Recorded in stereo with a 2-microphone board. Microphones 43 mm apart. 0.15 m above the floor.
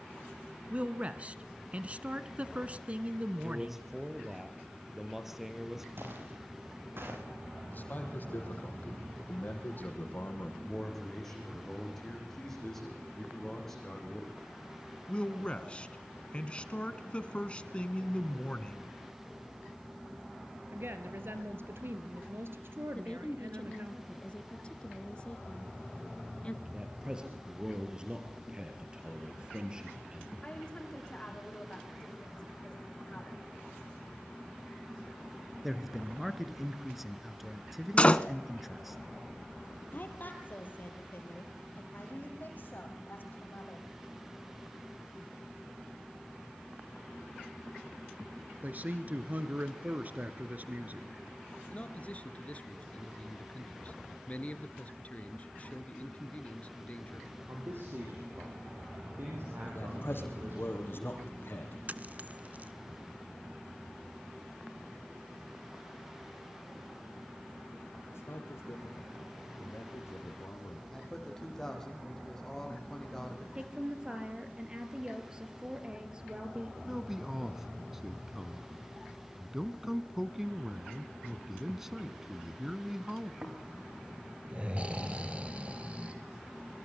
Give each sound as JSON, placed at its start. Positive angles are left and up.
{"t": 0.7, "sound": "a man speaking", "side_deg": -30, "distance_m": 1.2}
{"t": 3.4, "sound": "a man speaking", "side_deg": -5, "distance_m": 3.5}
{"t": 6.0, "sound": "footsteps", "side_deg": -60, "distance_m": 8.0}
{"t": 7.7, "sound": "a man speaking", "side_deg": 40, "distance_m": 6.5}
{"t": 10.6, "sound": "a man speaking", "side_deg": 10, "distance_m": 8.5}
{"t": 15.1, "sound": "a man speaking", "side_deg": 25, "distance_m": 1.8}
{"t": 20.7, "sound": "a woman speaking", "side_deg": -60, "distance_m": 3.0}
{"t": 22.9, "sound": "a woman speaking", "side_deg": 25, "distance_m": 2.0}
{"t": 26.6, "sound": "a man speaking", "side_deg": -20, "distance_m": 3.0}
{"t": 30.4, "sound": "a woman speaking", "side_deg": 20, "distance_m": 9.0}
{"t": 35.6, "sound": "a man speaking", "side_deg": -5, "distance_m": 2.0}
{"t": 38.0, "sound": "a door slam", "side_deg": 30, "distance_m": 0.8}
{"t": 39.9, "sound": "a woman speaking", "side_deg": 45, "distance_m": 4.0}
{"t": 41.9, "sound": "a woman speaking", "side_deg": 45, "distance_m": 7.0}
{"t": 48.6, "sound": "a man speaking", "side_deg": -40, "distance_m": 1.7}
{"t": 51.7, "sound": "a man speaking", "side_deg": 35, "distance_m": 1.7}
{"t": 57.5, "sound": "a man speaking", "side_deg": -60, "distance_m": 5.5}
{"t": 59.7, "sound": "a man speaking", "side_deg": 55, "distance_m": 6.0}
{"t": 61.9, "sound": "a dropped coin", "side_deg": -40, "distance_m": 0.7}
{"t": 68.1, "sound": "a man speaking", "side_deg": 70, "distance_m": 4.0}
{"t": 70.9, "sound": "a man speaking", "side_deg": 10, "distance_m": 7.0}
{"t": 73.5, "sound": "a woman speaking", "side_deg": -20, "distance_m": 3.5}
{"t": 76.9, "sound": "a man speaking", "side_deg": -10, "distance_m": 1.0}
{"t": 83.4, "sound": "snoring", "side_deg": -30, "distance_m": 3.0}